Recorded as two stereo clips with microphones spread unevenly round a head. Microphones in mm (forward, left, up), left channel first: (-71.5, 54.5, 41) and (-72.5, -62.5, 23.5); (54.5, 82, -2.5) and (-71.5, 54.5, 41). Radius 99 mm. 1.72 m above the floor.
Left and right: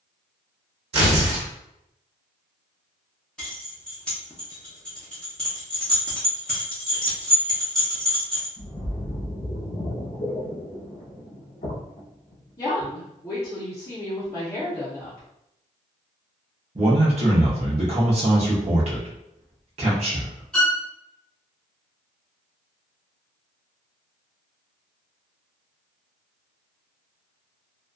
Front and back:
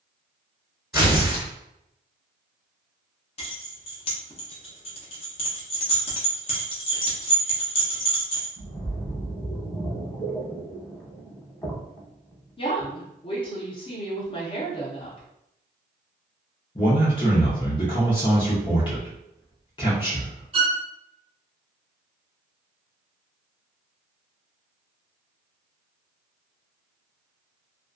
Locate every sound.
0.9 s tearing paper: 100° right, 1.7 m
3.4 s keys jangling: 30° left, 0.6 m
8.6 s a splash: 90° left, 0.9 m
12.6 s a woman speaking: 60° left, 0.7 m
16.8 s a man speaking: 60° right, 0.6 m
20.5 s a violin: 170° left, 0.8 m